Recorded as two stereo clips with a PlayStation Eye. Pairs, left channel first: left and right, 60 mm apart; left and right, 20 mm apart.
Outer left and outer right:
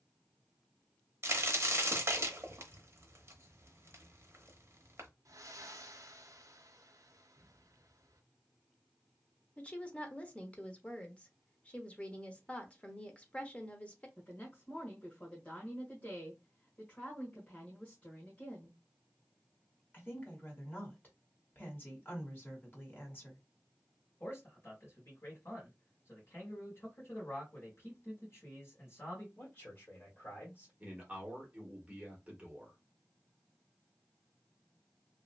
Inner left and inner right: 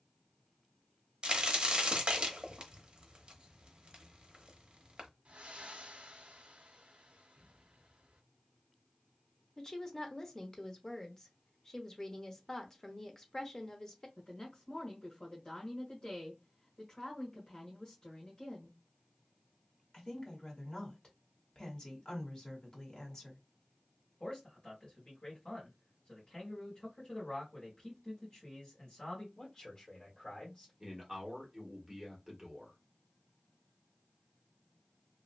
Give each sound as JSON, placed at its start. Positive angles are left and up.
{"t": 1.2, "sound": "a crack", "side_deg": -50, "distance_m": 0.9}
{"t": 5.2, "sound": "breathing", "side_deg": -80, "distance_m": 1.0}
{"t": 9.6, "sound": "a woman speaking", "side_deg": 20, "distance_m": 0.8}
{"t": 14.2, "sound": "a woman speaking", "side_deg": 25, "distance_m": 1.4}
{"t": 19.9, "sound": "a woman speaking", "side_deg": 35, "distance_m": 1.6}
{"t": 24.2, "sound": "a man speaking", "side_deg": 45, "distance_m": 1.9}
{"t": 29.4, "sound": "a man speaking", "side_deg": 35, "distance_m": 1.7}
{"t": 30.8, "sound": "a man speaking", "side_deg": -20, "distance_m": 1.5}